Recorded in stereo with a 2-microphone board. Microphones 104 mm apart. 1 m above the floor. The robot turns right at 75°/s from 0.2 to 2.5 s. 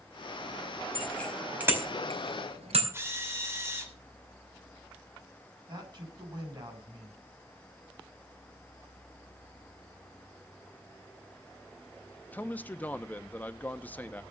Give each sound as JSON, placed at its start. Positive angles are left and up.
{"t": 0.9, "sound": "a bicycle bell", "side_deg": 30, "distance_m": 4.0}
{"t": 2.9, "sound": "a drill", "side_deg": -25, "distance_m": 3.5}
{"t": 5.7, "sound": "a man speaking", "side_deg": -45, "distance_m": 8.5}
{"t": 12.3, "sound": "a man speaking", "side_deg": 15, "distance_m": 1.1}